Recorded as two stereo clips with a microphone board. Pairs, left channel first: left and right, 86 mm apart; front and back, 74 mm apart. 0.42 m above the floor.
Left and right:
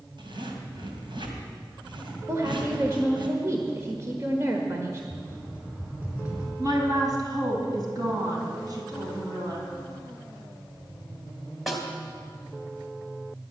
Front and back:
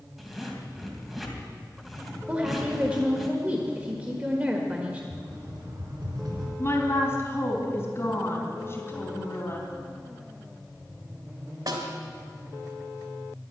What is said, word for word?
We'll have the original in a week if you keep your nerve, Bunny. My last hope is gone, she told Marilla.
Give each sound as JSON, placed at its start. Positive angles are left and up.
{"t": 0.2, "sound": "a zipper", "azimuth_deg": -90, "distance_m": 2.0}
{"t": 2.3, "sound": "a woman speaking", "azimuth_deg": -120, "distance_m": 1.4}
{"t": 5.1, "sound": "a rattle", "azimuth_deg": -160, "distance_m": 4.0}
{"t": 6.6, "sound": "a woman speaking", "azimuth_deg": -50, "distance_m": 4.0}
{"t": 11.7, "sound": "a snare drum", "azimuth_deg": 180, "distance_m": 2.5}